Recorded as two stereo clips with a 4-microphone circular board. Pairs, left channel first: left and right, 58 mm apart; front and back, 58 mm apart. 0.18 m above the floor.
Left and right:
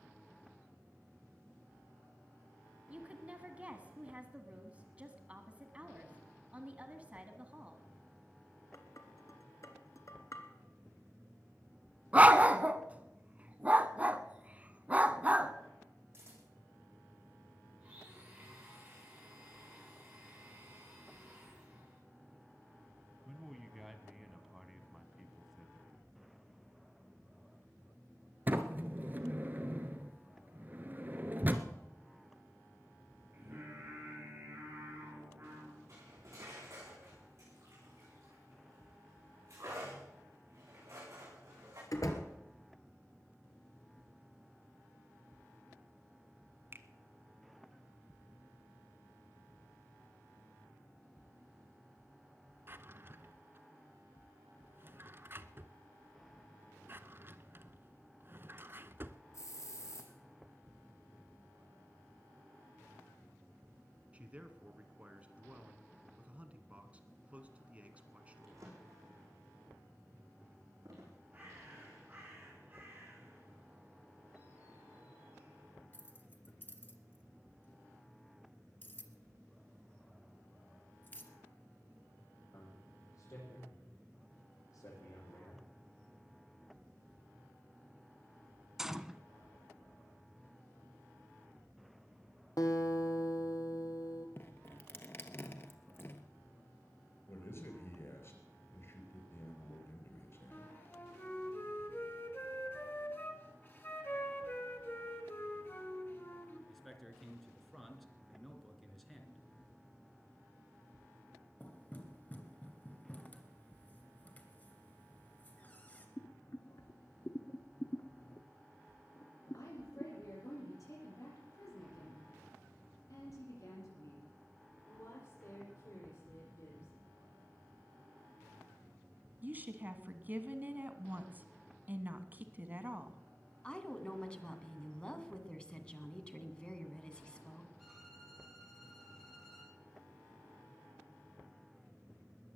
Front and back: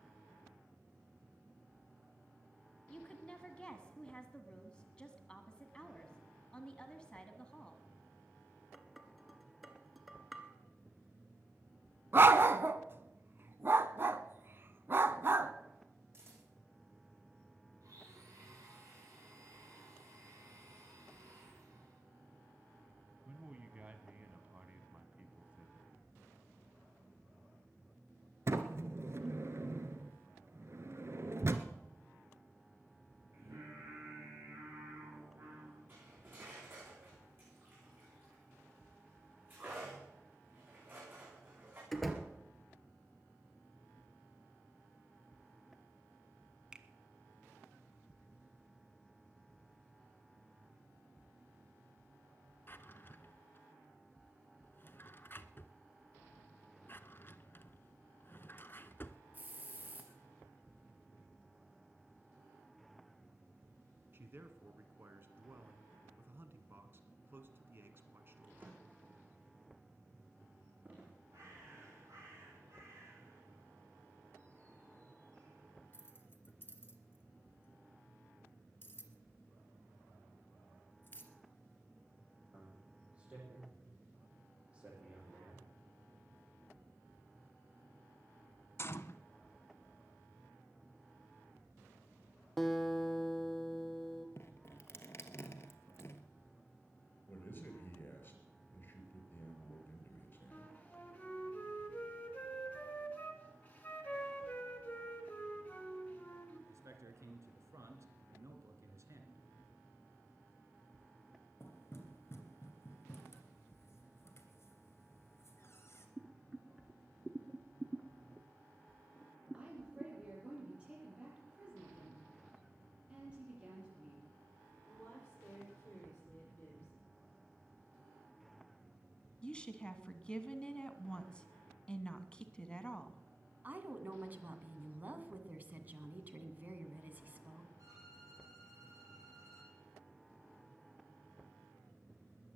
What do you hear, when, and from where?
2.9 s a woman speaking: 55° right, 1.6 m
8.7 s dishes clattering: 90° left, 1.7 m
12.1 s a dog barking: 150° right, 0.7 m
16.1 s a camera shutter: 135° right, 7 m
17.8 s a blender: 160° right, 8 m
23.2 s a man speaking: 175° right, 1.2 m
28.5 s a sliding door: 145° right, 1.3 m
33.3 s singing: 145° right, 7.5 m
35.9 s cutlery clinking: 125° right, 9.5 m
41.9 s a door slam: 85° left, 2.5 m
46.7 s a finger snap: 110° right, 1.0 m
52.7 s a drawer: 45° right, 0.7 m
59.3 s a hiss: 120° left, 3 m
64.1 s a man speaking: 150° right, 1.7 m
68.4 s a drawer: 120° right, 5.5 m
71.3 s a bird: 150° right, 5.5 m
75.9 s keys jangling: 40° left, 1.8 m
82.5 s a man speaking: 110° left, 8.5 m
88.8 s a gunshot: 10° right, 0.6 m
92.6 s a guitar: 85° left, 1.7 m
94.4 s dripping: 40° left, 1.4 m
97.3 s a man speaking: 50° left, 4 m
100.5 s a flute: 50° left, 2 m
106.7 s a man speaking: 175° left, 2.5 m
111.6 s knocking: 35° left, 2.5 m
116.2 s boiling: 95° left, 0.9 m
119.5 s a woman speaking: 110° left, 6 m
124.9 s a woman speaking: 65° left, 5.5 m
129.4 s a woman speaking: 60° right, 1.3 m
133.6 s a woman speaking: 150° left, 1.8 m
137.8 s a violin: 175° left, 6 m